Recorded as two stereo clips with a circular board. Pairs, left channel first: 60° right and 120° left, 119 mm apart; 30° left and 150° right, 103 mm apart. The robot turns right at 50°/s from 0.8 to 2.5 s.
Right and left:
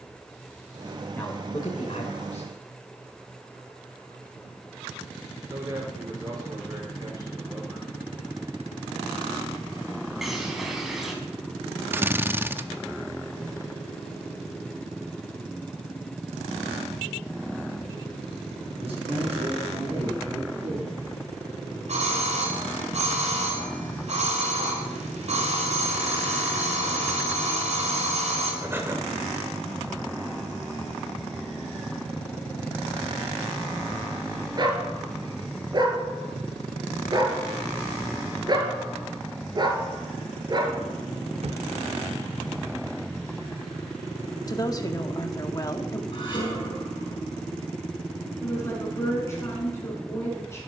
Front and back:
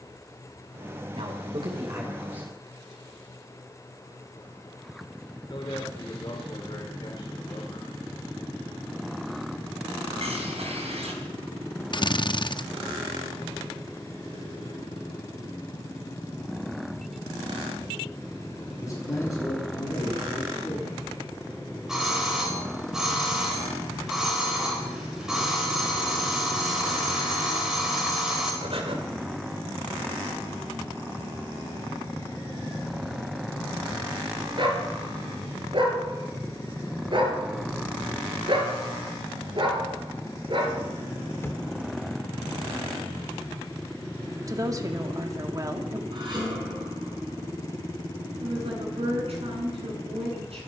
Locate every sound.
1.1 s a man speaking: 135° right, 2.5 m; by 2.5 s 65° right, 2.5 m
5.5 s a man speaking: 70° left, 2.5 m
10.2 s a bird: 150° right, 4 m
11.9 s a drill: 55° left, 0.5 m
18.8 s a man speaking: 90° left, 6.5 m
21.9 s a doorbell: 125° left, 4 m
28.6 s breathing: 170° right, 2 m
34.6 s a dog barking: 175° left, 4 m
41.4 s a thud: 95° left, 0.5 m
44.5 s a woman speaking: 105° right, 1.6 m
46.1 s dishes clattering: 105° right, 5.5 m
48.4 s a woman speaking: 125° right, 8.5 m